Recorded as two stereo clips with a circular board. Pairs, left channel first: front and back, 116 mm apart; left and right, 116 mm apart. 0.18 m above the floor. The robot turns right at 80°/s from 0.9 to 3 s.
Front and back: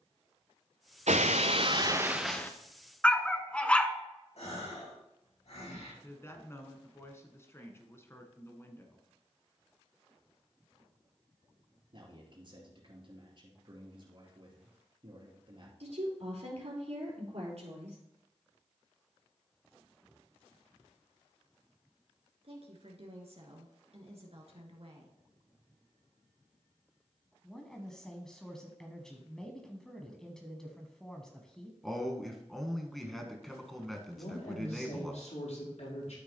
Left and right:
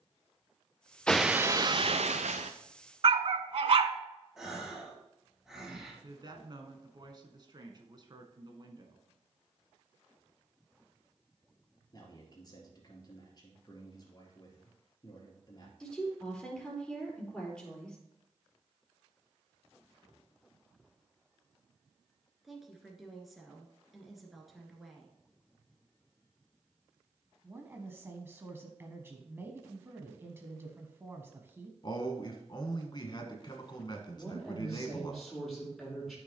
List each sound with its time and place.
1.1 s breaking glass: 170° left, 0.8 m; by 2.5 s 75° right, 0.8 m
3.0 s a dog barking: 80° right, 0.6 m
4.4 s a gasp: 5° right, 2.5 m
6.0 s a woman speaking: 60° right, 1.5 m
11.9 s a man speaking: 140° left, 3 m
15.8 s a woman speaking: 170° left, 4 m
22.4 s a woman speaking: straight behind, 2.5 m
27.4 s a woman speaking: 75° right, 1.1 m
31.8 s a man speaking: 85° left, 1.4 m
34.1 s a woman speaking: straight ahead, 5 m